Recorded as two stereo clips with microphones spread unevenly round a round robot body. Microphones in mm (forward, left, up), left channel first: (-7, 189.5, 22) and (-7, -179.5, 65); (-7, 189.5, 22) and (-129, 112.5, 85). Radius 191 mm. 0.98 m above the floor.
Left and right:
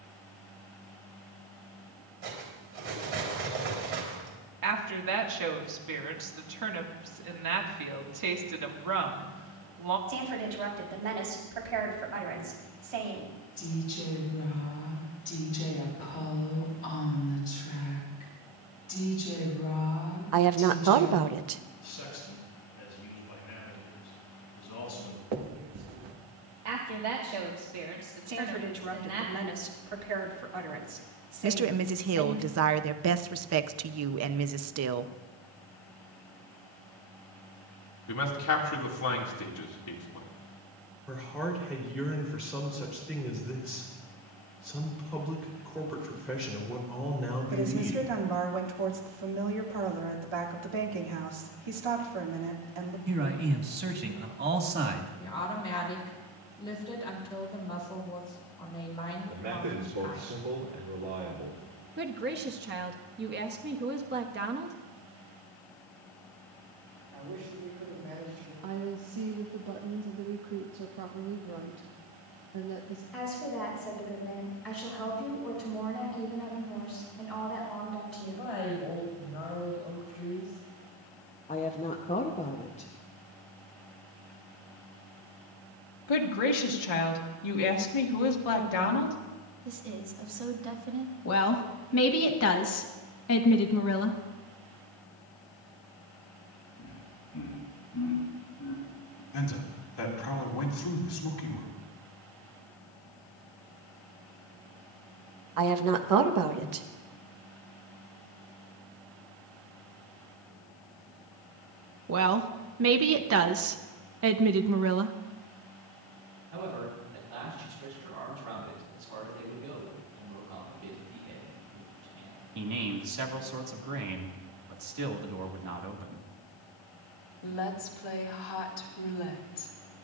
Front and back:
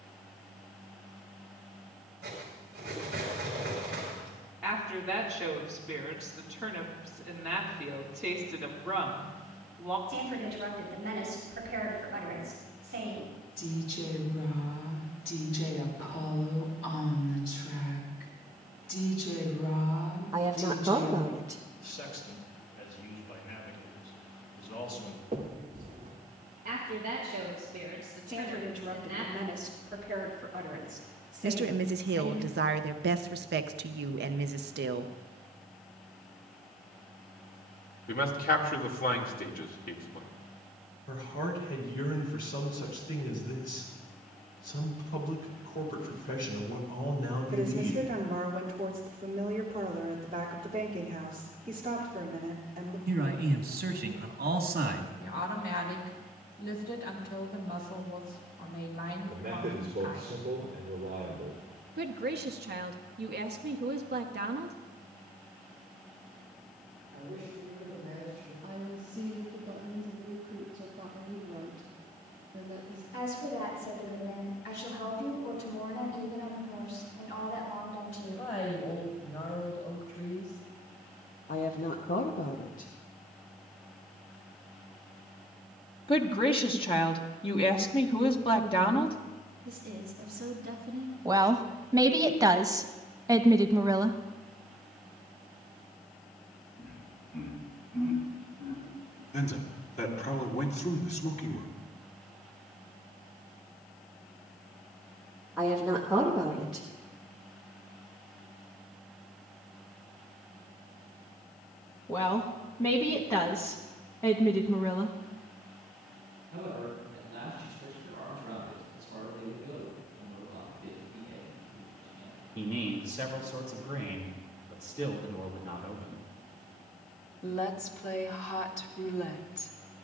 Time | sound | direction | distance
2.2 | cutlery clinking | 115° right | 3.5 m
4.6 | a woman speaking | 50° right | 1.8 m
10.1 | a woman speaking | 100° right | 6 m
13.6 | a woman speaking | 20° left | 6.5 m
20.3 | a woman speaking | 60° right | 0.7 m
21.8 | a man speaking | 45° left | 5.5 m
25.3 | a finger snap | 75° right | 1.5 m
26.6 | a woman speaking | 105° right | 1.6 m
28.3 | a woman speaking | 60° right | 2.5 m
31.4 | a woman speaking | 145° right | 0.6 m
38.1 | a man speaking | 40° left | 2 m
41.1 | a man speaking | straight ahead | 3.5 m
47.5 | a woman speaking | 80° right | 2.5 m
53.1 | a man speaking | 155° right | 1.7 m
55.2 | a woman speaking | 10° left | 3 m
59.3 | a man speaking | 115° right | 3 m
62.0 | a woman speaking | 155° right | 1.0 m
67.1 | a man speaking | 105° right | 4 m
68.6 | a woman speaking | 70° right | 1.2 m
73.1 | a woman speaking | straight ahead | 6 m
78.2 | a woman speaking | 75° left | 5 m
81.5 | a woman speaking | 20° left | 0.8 m
86.1 | a woman speaking | 85° left | 1.6 m
89.7 | a woman speaking | 105° right | 1.9 m
91.2 | a woman speaking | 135° left | 1.4 m
96.8 | laughter | 35° left | 6 m
99.3 | a man speaking | 70° left | 3 m
105.6 | a woman speaking | 50° right | 1.2 m
112.1 | a woman speaking | 35° right | 0.8 m
116.5 | a man speaking | 105° right | 8 m
122.5 | a man speaking | 45° right | 2.0 m
127.4 | a woman speaking | 70° left | 2.5 m